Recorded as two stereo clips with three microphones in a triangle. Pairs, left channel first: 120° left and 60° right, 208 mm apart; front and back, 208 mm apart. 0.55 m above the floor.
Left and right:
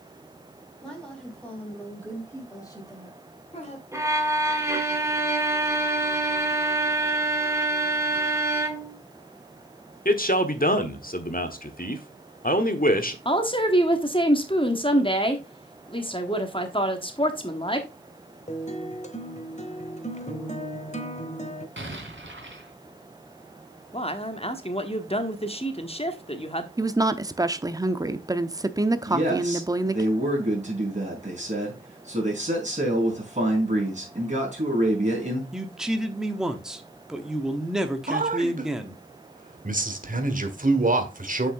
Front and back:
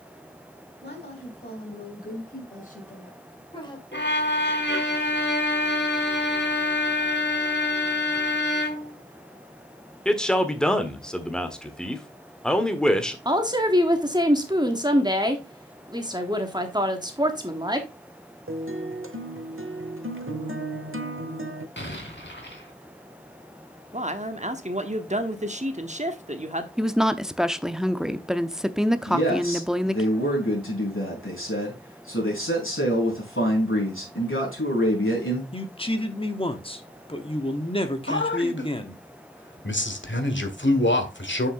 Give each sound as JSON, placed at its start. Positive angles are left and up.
{"t": 0.8, "sound": "a woman speaking", "azimuth_deg": 35, "distance_m": 5.0}
{"t": 3.9, "sound": "a violin", "azimuth_deg": 15, "distance_m": 1.9}
{"t": 10.1, "sound": "a man speaking", "azimuth_deg": 85, "distance_m": 1.4}
{"t": 13.2, "sound": "a woman speaking", "azimuth_deg": 140, "distance_m": 1.2}
{"t": 18.5, "sound": "a guitar", "azimuth_deg": 175, "distance_m": 1.0}
{"t": 21.8, "sound": "an explosion", "azimuth_deg": -30, "distance_m": 2.5}
{"t": 23.9, "sound": "a man speaking", "azimuth_deg": 160, "distance_m": 1.1}
{"t": 26.8, "sound": "a woman speaking", "azimuth_deg": -100, "distance_m": 0.6}
{"t": 29.1, "sound": "a man speaking", "azimuth_deg": -5, "distance_m": 4.5}
{"t": 35.5, "sound": "a man speaking", "azimuth_deg": 25, "distance_m": 1.2}
{"t": 38.1, "sound": "a man speaking", "azimuth_deg": -15, "distance_m": 1.8}